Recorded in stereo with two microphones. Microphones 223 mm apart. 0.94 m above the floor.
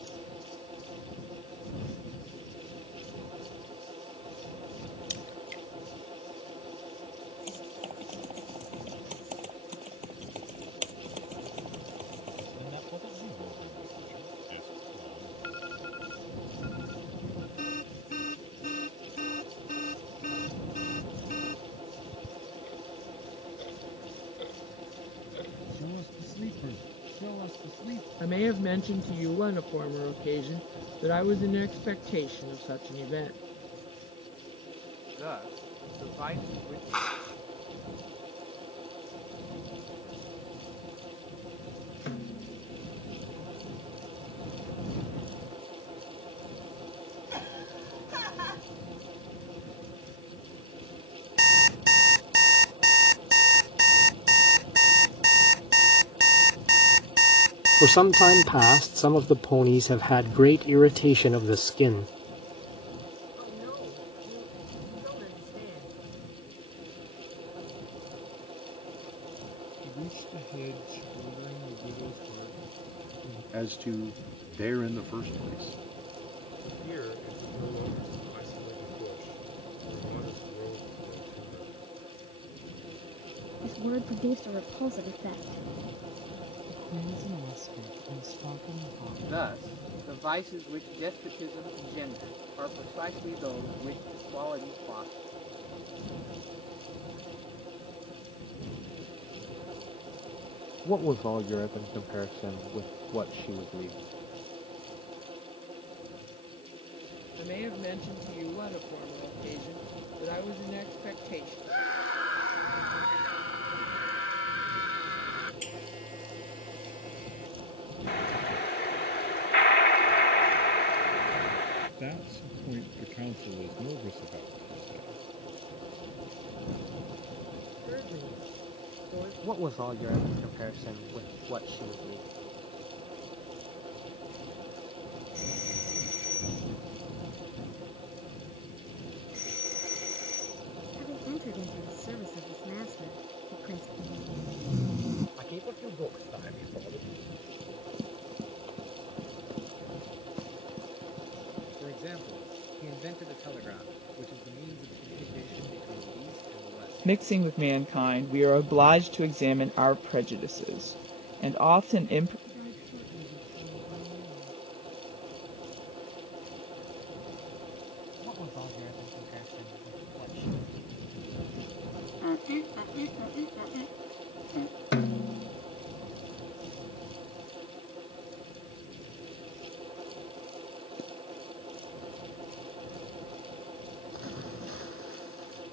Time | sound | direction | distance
5.1 | a crack | 40° left (ahead or behind) | ?
7.5 | typing on a keyboard | 35° right (ahead or behind) | ?
12.6 | a man speaking | 30° right (ahead or behind) | ?
15.4 | an alarm | 80° right | ?
17.6 | an alarm | 40° left (ahead or behind) | ?
22.0 | ticking | 55° left (ahead or behind) | ?
25.7 | a man speaking | 55° left (ahead or behind) | ?
28.2 | a woman speaking | 60° left (ahead or behind) | ?
35.2 | a man speaking | 10° right (ahead or behind) | ?
36.9 | a clap | 5° left (ahead or behind) | ?
42.1 | a snare drum | 60° left (ahead or behind) | ?
47.3 | laughter | 10° right (ahead or behind) | ?
51.4 | an alarm clock | 50° right (ahead or behind) | ?
57.8 | a man speaking | 25° left (ahead or behind) | ?
63.4 | a woman speaking | 80° right | ?
69.8 | a man speaking | 40° left (ahead or behind) | ?
73.5 | a man speaking | 10° right (ahead or behind) | ?
76.7 | a man speaking | 65° left (ahead or behind) | ?
83.6 | a woman speaking | 75° right (ahead or behind) | ?
86.7 | a woman speaking | 30° right (ahead or behind) | ?
89.3 | a man speaking | 20° right (ahead or behind) | ?
100.8 | a man speaking | 20° left (ahead or behind) | ?
107.4 | a woman speaking | 45° left (ahead or behind) | ?
111.7 | a scream | 75° left (ahead or behind) | ?
115.6 | a buzzer | 35° left (ahead or behind) | ?
118.1 | an explosion | 50° left (ahead or behind) | ?
122.0 | a man speaking | 45° right (ahead or behind) | ?
127.9 | a woman speaking | 70° right (ahead or behind) | ?
129.4 | a man speaking | 20° right (ahead or behind) | ?
135.3 | a doorbell | 80° right | ?
141.0 | a woman speaking | 10° left (ahead or behind) | ?
144.0 | tape being pulled | 15° right (ahead or behind) | ?
145.4 | a man speaking | 10° right (ahead or behind) | ?
147.6 | running footsteps | 30° right (ahead or behind) | ?
151.8 | a man speaking | 5° right (ahead or behind) | ?
157.1 | a woman speaking | 30° right (ahead or behind) | ?
162.5 | a woman speaking | 50° right (ahead or behind) | ?
168.2 | a man speaking | 35° left (ahead or behind) | ?
172.2 | a squeak | 75° left (ahead or behind) | ?
174.9 | a snare drum | 55° left (ahead or behind) | ?
181.0 | a pop | 65° left (ahead or behind) | ?
184.1 | a splash | 75° right (ahead or behind) | ?